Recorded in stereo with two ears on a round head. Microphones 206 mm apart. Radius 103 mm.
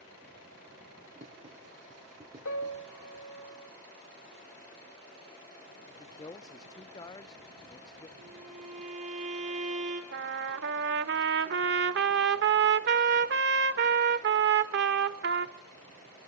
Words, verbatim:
Fills his two cars. Let's get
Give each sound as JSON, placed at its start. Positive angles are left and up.
{"t": 1.1, "sound": "writing", "side_deg": -35, "distance_m": 5.5}
{"t": 2.5, "sound": "a piano", "side_deg": 65, "distance_m": 1.8}
{"t": 6.0, "sound": "a man speaking", "side_deg": 15, "distance_m": 0.5}
{"t": 8.2, "sound": "a violin", "side_deg": -35, "distance_m": 3.0}
{"t": 10.1, "sound": "a trumpet", "side_deg": -50, "distance_m": 0.9}